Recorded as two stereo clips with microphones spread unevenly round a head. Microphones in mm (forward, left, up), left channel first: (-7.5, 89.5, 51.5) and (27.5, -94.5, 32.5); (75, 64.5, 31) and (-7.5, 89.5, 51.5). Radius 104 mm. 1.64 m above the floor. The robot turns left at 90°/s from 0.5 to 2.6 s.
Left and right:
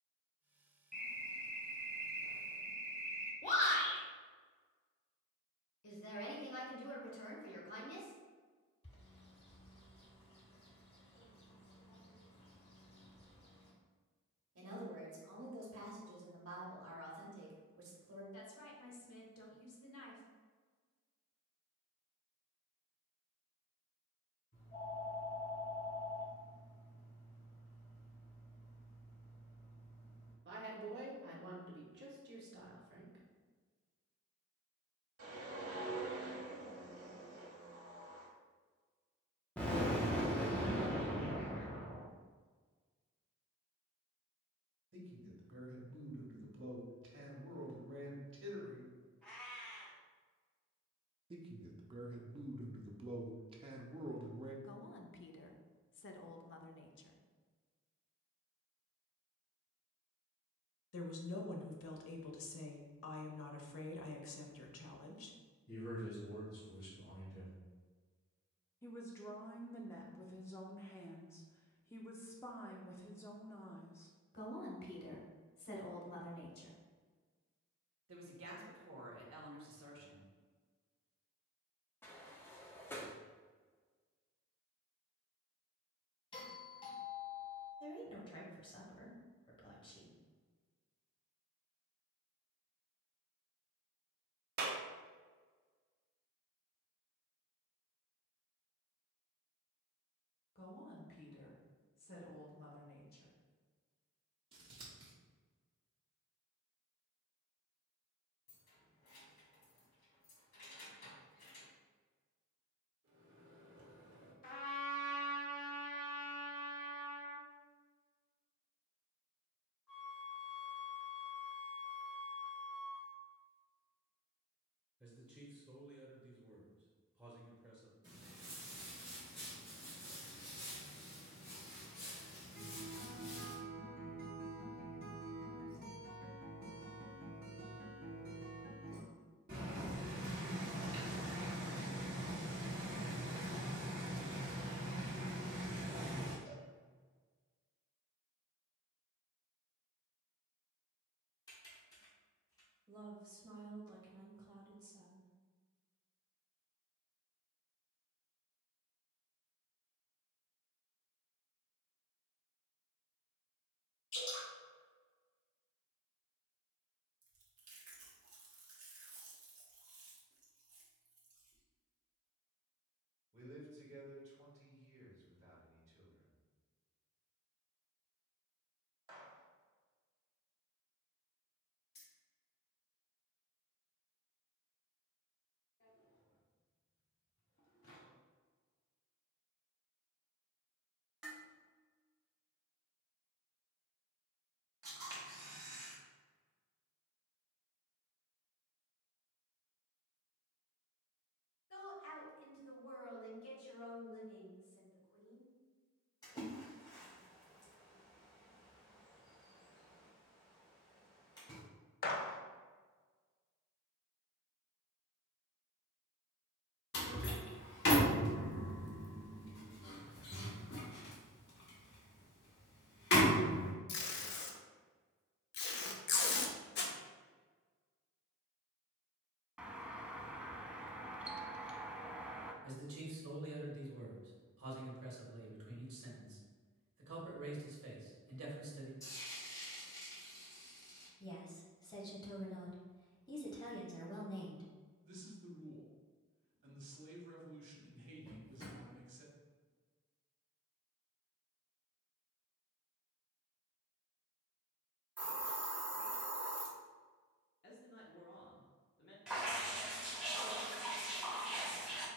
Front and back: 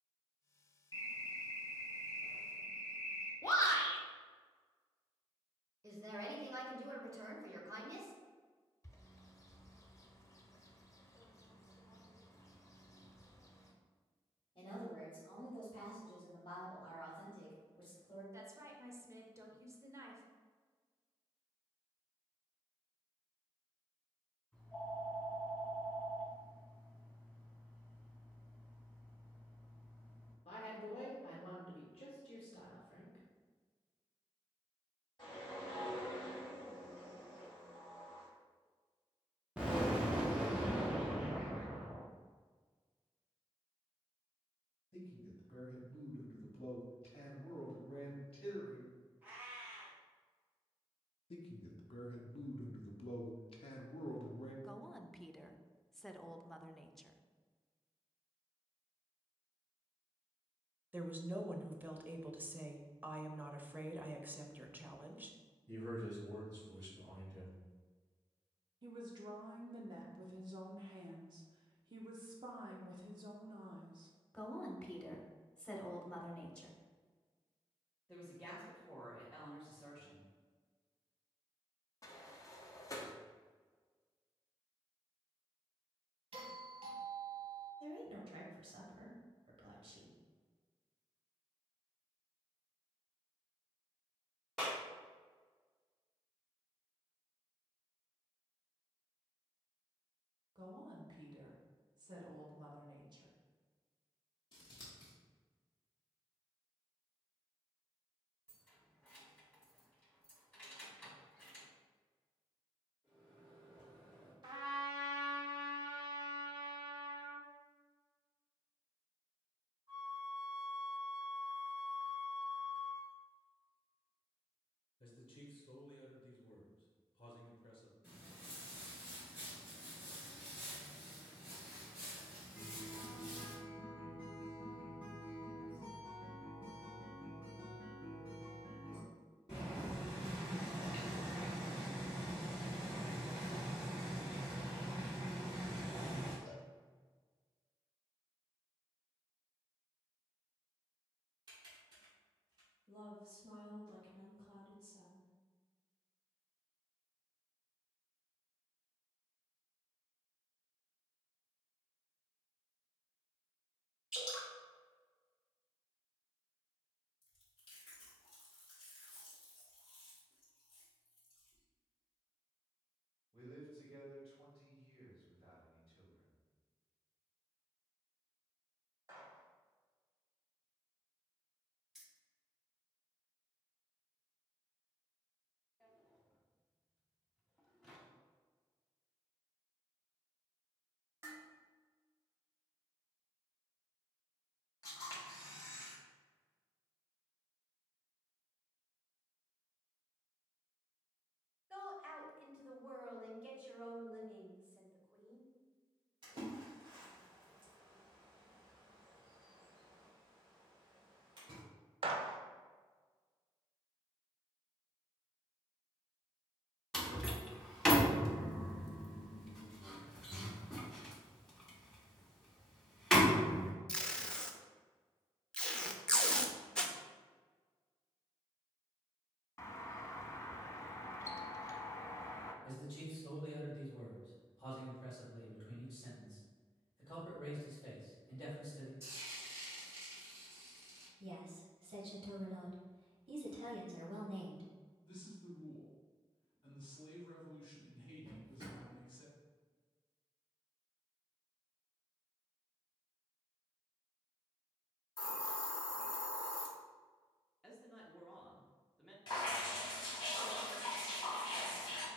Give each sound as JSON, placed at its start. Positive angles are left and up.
{"t": 0.9, "sound": "an alarm", "azimuth_deg": 20, "distance_m": 0.6}
{"t": 3.4, "sound": "a shout", "azimuth_deg": 45, "distance_m": 0.9}
{"t": 5.8, "sound": "a woman speaking", "azimuth_deg": 115, "distance_m": 1.1}
{"t": 8.8, "sound": "a bird", "azimuth_deg": 40, "distance_m": 0.9}
{"t": 14.6, "sound": "a woman speaking", "azimuth_deg": -70, "distance_m": 1.4}
{"t": 18.3, "sound": "a woman speaking", "azimuth_deg": 110, "distance_m": 1.0}
{"t": 24.5, "sound": "a phone ringing", "azimuth_deg": 65, "distance_m": 1.9}
{"t": 30.4, "sound": "a woman speaking", "azimuth_deg": -45, "distance_m": 1.0}
{"t": 35.2, "sound": "a whoosh", "azimuth_deg": -80, "distance_m": 1.6}
{"t": 39.6, "sound": "an explosion", "azimuth_deg": 160, "distance_m": 0.7}
{"t": 44.9, "sound": "a man speaking", "azimuth_deg": -50, "distance_m": 1.5}
{"t": 49.2, "sound": "a cat meowing", "azimuth_deg": 170, "distance_m": 0.9}
{"t": 51.3, "sound": "a man speaking", "azimuth_deg": -15, "distance_m": 0.6}
{"t": 54.6, "sound": "a woman speaking", "azimuth_deg": 70, "distance_m": 0.5}
{"t": 60.9, "sound": "a woman speaking", "azimuth_deg": 90, "distance_m": 0.8}
{"t": 65.7, "sound": "a man speaking", "azimuth_deg": 135, "distance_m": 2.0}
{"t": 68.8, "sound": "a woman speaking", "azimuth_deg": 175, "distance_m": 0.5}
{"t": 74.3, "sound": "a woman speaking", "azimuth_deg": 60, "distance_m": 1.2}
{"t": 78.1, "sound": "a woman speaking", "azimuth_deg": -100, "distance_m": 1.2}
{"t": 82.0, "sound": "a sliding door", "azimuth_deg": 35, "distance_m": 0.5}
{"t": 86.3, "sound": "a doorbell", "azimuth_deg": 165, "distance_m": 1.2}
{"t": 87.8, "sound": "a woman speaking", "azimuth_deg": 165, "distance_m": 1.2}
{"t": 94.6, "sound": "a clap", "azimuth_deg": -115, "distance_m": 0.7}
{"t": 100.5, "sound": "a woman speaking", "azimuth_deg": 140, "distance_m": 1.2}
{"t": 104.5, "sound": "scissors", "azimuth_deg": -30, "distance_m": 1.0}
{"t": 108.5, "sound": "keys jangling", "azimuth_deg": 65, "distance_m": 1.8}
{"t": 113.0, "sound": "a microwave", "azimuth_deg": -110, "distance_m": 1.5}
{"t": 114.4, "sound": "a trumpet", "azimuth_deg": 145, "distance_m": 0.8}
{"t": 119.9, "sound": "a flute", "azimuth_deg": -170, "distance_m": 1.3}
{"t": 125.0, "sound": "a man speaking", "azimuth_deg": 5, "distance_m": 0.9}
{"t": 128.0, "sound": "footsteps", "azimuth_deg": -140, "distance_m": 1.8}
{"t": 132.6, "sound": "a guitar", "azimuth_deg": -125, "distance_m": 0.9}
{"t": 139.5, "sound": "boiling", "azimuth_deg": -80, "distance_m": 1.3}
{"t": 146.4, "sound": "a cowbell", "azimuth_deg": 150, "distance_m": 1.8}
{"t": 151.5, "sound": "typing on a keyboard", "azimuth_deg": 165, "distance_m": 1.1}
{"t": 152.9, "sound": "a woman speaking", "azimuth_deg": -150, "distance_m": 1.4}
{"t": 164.1, "sound": "dripping", "azimuth_deg": 90, "distance_m": 1.8}
{"t": 167.2, "sound": "chewing", "azimuth_deg": -45, "distance_m": 0.9}
{"t": 173.3, "sound": "a man speaking", "azimuth_deg": -140, "distance_m": 1.6}
{"t": 179.1, "sound": "a gunshot", "azimuth_deg": -150, "distance_m": 0.8}
{"t": 181.9, "sound": "keys jangling", "azimuth_deg": 90, "distance_m": 1.2}
{"t": 185.8, "sound": "a drawer", "azimuth_deg": 80, "distance_m": 1.3}
{"t": 191.2, "sound": "dishes clattering", "azimuth_deg": -170, "distance_m": 0.8}
{"t": 194.8, "sound": "a camera shutter", "azimuth_deg": -25, "distance_m": 0.9}
{"t": 201.7, "sound": "a woman speaking", "azimuth_deg": 85, "distance_m": 1.7}
{"t": 206.2, "sound": "a splash", "azimuth_deg": 170, "distance_m": 1.7}
{"t": 212.0, "sound": "a gunshot", "azimuth_deg": 145, "distance_m": 0.5}
{"t": 216.9, "sound": "a door slam", "azimuth_deg": 75, "distance_m": 1.1}
{"t": 223.9, "sound": "tape being pulled", "azimuth_deg": 65, "distance_m": 0.6}
{"t": 229.6, "sound": "a doorbell", "azimuth_deg": -5, "distance_m": 0.6}
{"t": 232.6, "sound": "a man speaking", "azimuth_deg": -85, "distance_m": 1.4}
{"t": 239.0, "sound": "frying", "azimuth_deg": 160, "distance_m": 0.9}
{"t": 241.2, "sound": "a woman speaking", "azimuth_deg": 170, "distance_m": 1.2}
{"t": 245.0, "sound": "a man speaking", "azimuth_deg": -60, "distance_m": 1.4}
{"t": 248.2, "sound": "a drawer", "azimuth_deg": 160, "distance_m": 1.9}
{"t": 255.2, "sound": "a hiss", "azimuth_deg": 5, "distance_m": 1.0}
{"t": 257.6, "sound": "a man speaking", "azimuth_deg": 75, "distance_m": 0.9}
{"t": 259.3, "sound": "dripping", "azimuth_deg": 10, "distance_m": 1.1}